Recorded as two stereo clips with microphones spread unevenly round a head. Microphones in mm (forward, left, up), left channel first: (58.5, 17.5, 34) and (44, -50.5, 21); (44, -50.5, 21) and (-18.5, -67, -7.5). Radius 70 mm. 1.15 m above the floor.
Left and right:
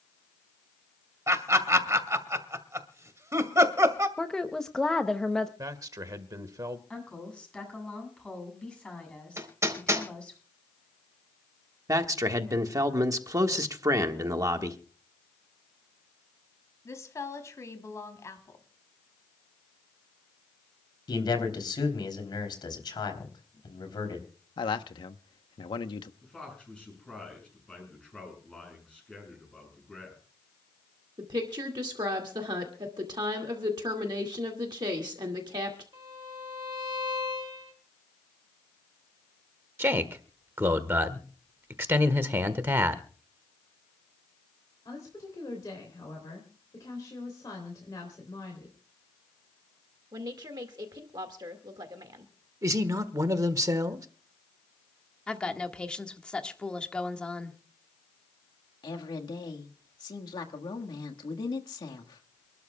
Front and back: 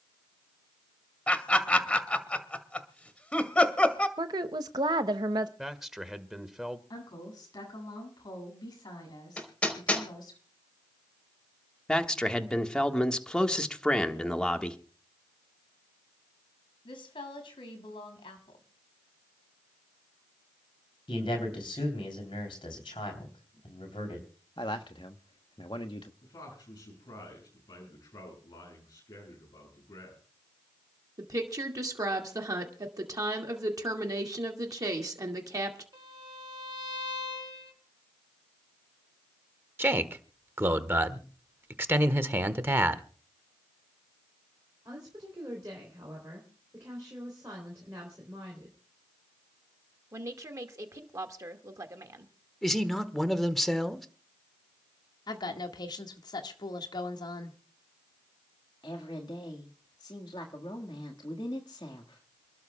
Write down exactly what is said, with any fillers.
Margaret was glad that her mother Baxter had been felled. Uncle stuck a long pole beside us to tell us. Baxter had been Feldman's closest friend in the lobby. This fell a tree belonged apple. He endeavored to soothe me as a nurse as a child, and reverted. I laughed at him, and I wanted you to... The fox was surprised to find the trout lying scattered about the grass. The picture describes the hunt at the time of the termination of the chase and the captain. Jake, glowed Bud, extending his hand to Tad. On this particular day, however, the cashier was silent and absent-minded. When nature makes a pink lobster look like a man. Is he not one of themselves? I've got no patience with such foolish goings-on. Every day seems like a romance within itself.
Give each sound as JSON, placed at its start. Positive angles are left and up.
{"t": 1.3, "sound": "laughter", "azimuth_deg": -65, "distance_m": 2.0}
{"t": 4.2, "sound": "a woman speaking", "azimuth_deg": 165, "distance_m": 0.7}
{"t": 5.6, "sound": "a man speaking", "azimuth_deg": -95, "distance_m": 1.5}
{"t": 6.9, "sound": "a woman speaking", "azimuth_deg": 0, "distance_m": 7.5}
{"t": 9.4, "sound": "hammering", "azimuth_deg": -60, "distance_m": 4.0}
{"t": 11.9, "sound": "a man speaking", "azimuth_deg": -70, "distance_m": 1.5}
{"t": 16.9, "sound": "a woman speaking", "azimuth_deg": 30, "distance_m": 3.0}
{"t": 21.1, "sound": "a man speaking", "azimuth_deg": 60, "distance_m": 3.5}
{"t": 24.6, "sound": "a man speaking", "azimuth_deg": 75, "distance_m": 0.9}
{"t": 26.2, "sound": "a man speaking", "azimuth_deg": 0, "distance_m": 7.0}
{"t": 31.2, "sound": "a woman speaking", "azimuth_deg": -140, "distance_m": 2.0}
{"t": 35.9, "sound": "a violin", "azimuth_deg": -150, "distance_m": 2.5}
{"t": 39.8, "sound": "a man speaking", "azimuth_deg": -145, "distance_m": 1.2}
{"t": 44.9, "sound": "a woman speaking", "azimuth_deg": 135, "distance_m": 3.0}
{"t": 50.1, "sound": "a woman speaking", "azimuth_deg": -135, "distance_m": 1.9}
{"t": 52.6, "sound": "a man speaking", "azimuth_deg": -90, "distance_m": 1.2}
{"t": 55.3, "sound": "a woman speaking", "azimuth_deg": 0, "distance_m": 1.7}
{"t": 58.8, "sound": "a woman speaking", "azimuth_deg": 65, "distance_m": 1.7}